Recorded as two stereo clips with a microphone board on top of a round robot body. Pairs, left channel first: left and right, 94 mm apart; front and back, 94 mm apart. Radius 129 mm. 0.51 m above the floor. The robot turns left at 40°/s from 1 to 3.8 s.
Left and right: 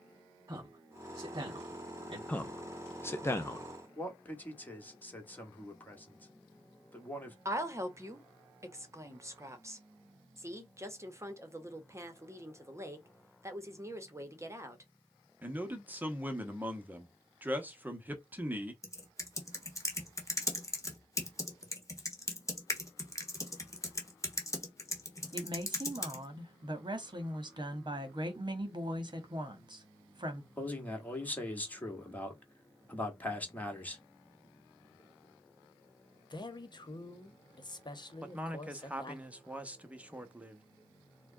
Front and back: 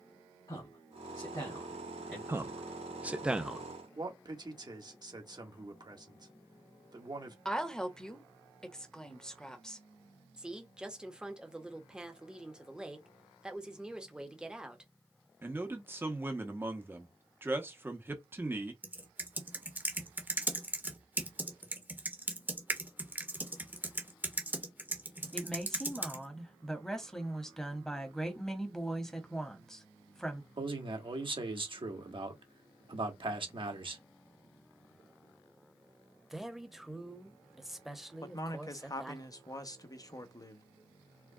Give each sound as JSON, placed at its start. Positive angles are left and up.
{"t": 0.5, "sound": "a man speaking", "azimuth_deg": -45, "distance_m": 1.9}
{"t": 2.3, "sound": "a man speaking", "azimuth_deg": 150, "distance_m": 0.7}
{"t": 4.0, "sound": "a man speaking", "azimuth_deg": 160, "distance_m": 1.7}
{"t": 7.5, "sound": "a woman speaking", "azimuth_deg": -80, "distance_m": 1.3}
{"t": 10.4, "sound": "a woman speaking", "azimuth_deg": -105, "distance_m": 1.2}
{"t": 15.4, "sound": "a man speaking", "azimuth_deg": -140, "distance_m": 1.1}
{"t": 18.8, "sound": "typing on a keyboard", "azimuth_deg": 120, "distance_m": 1.4}
{"t": 25.3, "sound": "a woman speaking", "azimuth_deg": -85, "distance_m": 1.2}
{"t": 30.6, "sound": "a man speaking", "azimuth_deg": 165, "distance_m": 1.6}
{"t": 36.3, "sound": "a man speaking", "azimuth_deg": 95, "distance_m": 1.2}
{"t": 38.2, "sound": "a man speaking", "azimuth_deg": -20, "distance_m": 1.0}